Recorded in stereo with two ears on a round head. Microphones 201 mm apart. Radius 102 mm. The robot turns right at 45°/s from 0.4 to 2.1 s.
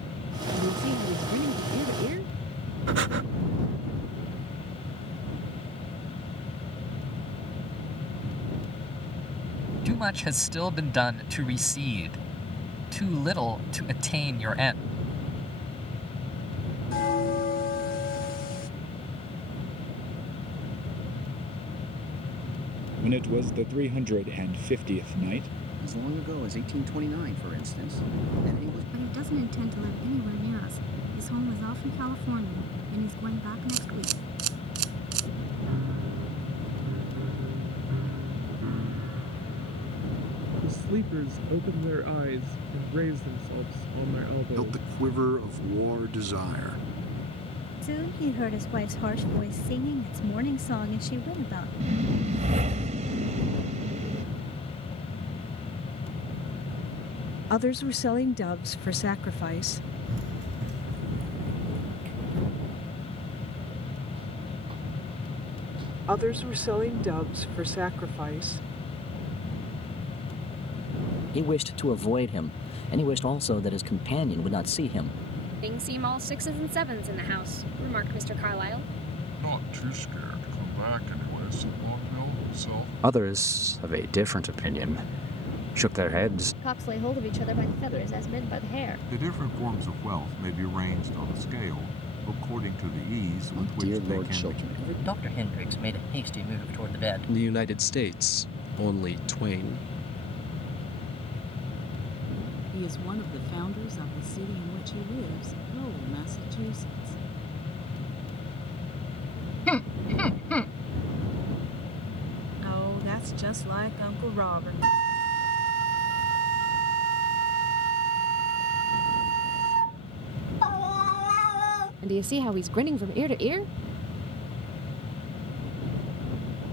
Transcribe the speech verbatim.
You see how he's grinning from ear to ear? Too much has still been done to recede, too little to attain your end. When it was the three hundred fiftieth night. As long ago as eighteen twenty-nine, for instance. An English... But he doesn't intend to live anywhere near us. His home is off in California, and he's going back next week. The sleepers open their eyes and raise themselves on their elbows. Felt the quiver of war desire. Soon he heard his wife's harsh voice singing its morning song as she went about. Others were selling doves for sacrifice. Others were selling doves for sacrifice. He wished to avoid him, and he wished also that his companion would not see him. Things seem all sixes and sevens in the house, remarked Mister Carlyle. Not too scared to come back anyway, said Lockville himself. Others of a different opinion shook their heads. Cocks lay hold of each other by the feathers as men by the hair. The different forms of wealth may be arranged on a scale according to the ease with oh, which they Lord can Chilton. be. Doctor Hendricks made a hasty move toward the bed. In the United States, only twain. He is one of the founders of the city in which he lives, Lowell, Massachusetts. Oh, that's just like Uncle Robert. And do you see how he's grinning from ear to ear?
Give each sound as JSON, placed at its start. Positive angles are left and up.
{"t": 0.5, "sound": "a woman speaking", "azimuth_deg": -125}
{"t": 2.9, "sound": "breathing", "side_deg": -55}
{"t": 9.8, "sound": "a man speaking", "side_deg": 0}
{"t": 16.9, "sound": "a bell", "side_deg": 40}
{"t": 23.0, "sound": "a man speaking", "side_deg": -35}
{"t": 25.8, "sound": "a man speaking", "side_deg": -40}
{"t": 28.9, "sound": "a woman speaking", "side_deg": -60}
{"t": 33.7, "sound": "a camera shutter", "side_deg": -75}
{"t": 35.7, "sound": "a piano", "side_deg": -75}
{"t": 40.6, "sound": "a woman speaking", "side_deg": -60}
{"t": 44.6, "sound": "a man speaking", "side_deg": -70}
{"t": 47.8, "sound": "a woman speaking", "side_deg": 40}
{"t": 51.8, "sound": "a whoosh", "side_deg": -30}
{"t": 57.5, "sound": "a woman speaking", "side_deg": 45}
{"t": 60.0, "sound": "running footsteps", "side_deg": -60}
{"t": 66.1, "sound": "a woman speaking", "side_deg": -5}
{"t": 71.3, "sound": "a man speaking", "side_deg": 25}
{"t": 75.6, "sound": "a woman speaking", "side_deg": -45}
{"t": 79.4, "sound": "a man speaking", "side_deg": -75}
{"t": 83.0, "sound": "a man speaking", "side_deg": -15}
{"t": 86.6, "sound": "a woman speaking", "side_deg": 30}
{"t": 89.1, "sound": "a man speaking", "side_deg": -15}
{"t": 93.5, "sound": "a man speaking", "side_deg": -20}
{"t": 95.0, "sound": "a man speaking", "side_deg": 10}
{"t": 97.3, "sound": "a man speaking", "side_deg": 45}
{"t": 102.7, "sound": "a woman speaking", "side_deg": 20}
{"t": 109.7, "sound": "laughter", "side_deg": 5}
{"t": 112.6, "sound": "a woman speaking", "side_deg": -65}
{"t": 114.8, "sound": "a flute", "side_deg": -65}
{"t": 120.6, "sound": "a scream", "side_deg": 30}
{"t": 122.0, "sound": "a woman speaking", "side_deg": -20}